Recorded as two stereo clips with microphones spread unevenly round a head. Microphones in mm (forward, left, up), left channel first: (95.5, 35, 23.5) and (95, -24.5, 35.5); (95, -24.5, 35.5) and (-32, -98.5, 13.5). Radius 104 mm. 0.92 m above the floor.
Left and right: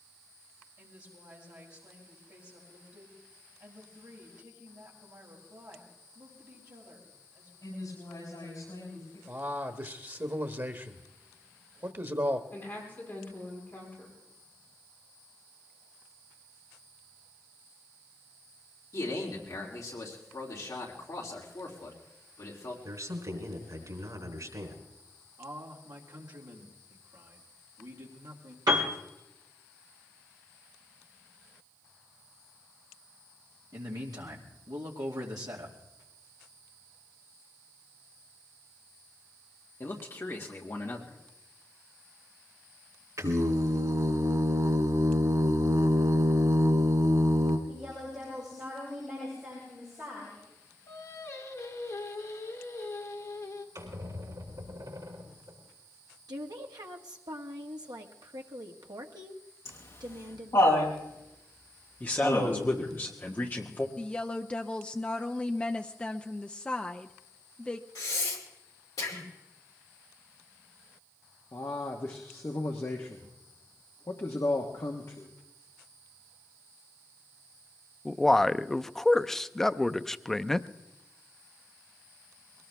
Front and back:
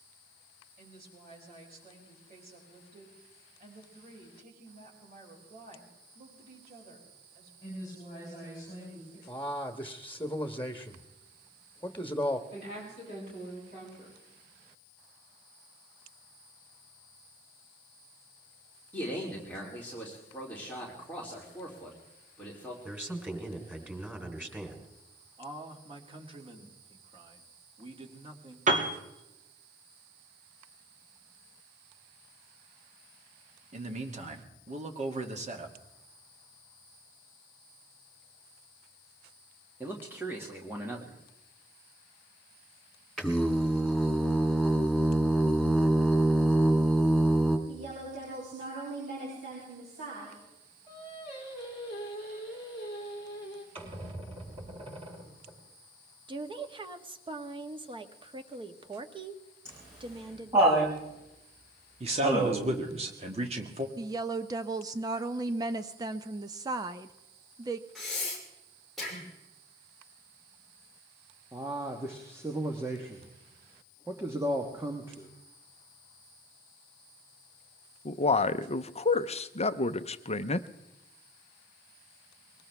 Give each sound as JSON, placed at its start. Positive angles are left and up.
{"t": 0.8, "sound": "a woman speaking", "azimuth_deg": -135, "distance_m": 6.5}
{"t": 7.6, "sound": "a woman speaking", "azimuth_deg": 105, "distance_m": 9.5}
{"t": 9.3, "sound": "a man speaking", "azimuth_deg": -50, "distance_m": 1.3}
{"t": 12.5, "sound": "a woman speaking", "azimuth_deg": 155, "distance_m": 8.5}
{"t": 18.9, "sound": "a man speaking", "azimuth_deg": 115, "distance_m": 3.0}
{"t": 22.9, "sound": "a man speaking", "azimuth_deg": -70, "distance_m": 3.5}
{"t": 25.4, "sound": "a man speaking", "azimuth_deg": -100, "distance_m": 2.5}
{"t": 28.7, "sound": "a piano", "azimuth_deg": -120, "distance_m": 2.0}
{"t": 33.7, "sound": "a man speaking", "azimuth_deg": -120, "distance_m": 2.0}
{"t": 39.8, "sound": "a man speaking", "azimuth_deg": 135, "distance_m": 1.8}
{"t": 43.2, "sound": "singing", "azimuth_deg": -65, "distance_m": 2.5}
{"t": 47.7, "sound": "a woman speaking", "azimuth_deg": -155, "distance_m": 6.0}
{"t": 50.9, "sound": "singing", "azimuth_deg": 95, "distance_m": 2.5}
{"t": 53.8, "sound": "a squeak", "azimuth_deg": -100, "distance_m": 5.5}
{"t": 56.3, "sound": "a woman speaking", "azimuth_deg": -95, "distance_m": 1.5}
{"t": 59.6, "sound": "laughter", "azimuth_deg": 135, "distance_m": 5.5}
{"t": 62.0, "sound": "a man speaking", "azimuth_deg": 155, "distance_m": 1.5}
{"t": 64.0, "sound": "a woman speaking", "azimuth_deg": 155, "distance_m": 0.5}
{"t": 68.0, "sound": "breathing", "azimuth_deg": 120, "distance_m": 2.0}
{"t": 71.5, "sound": "a man speaking", "azimuth_deg": 135, "distance_m": 1.2}
{"t": 78.0, "sound": "a man speaking", "azimuth_deg": 30, "distance_m": 0.6}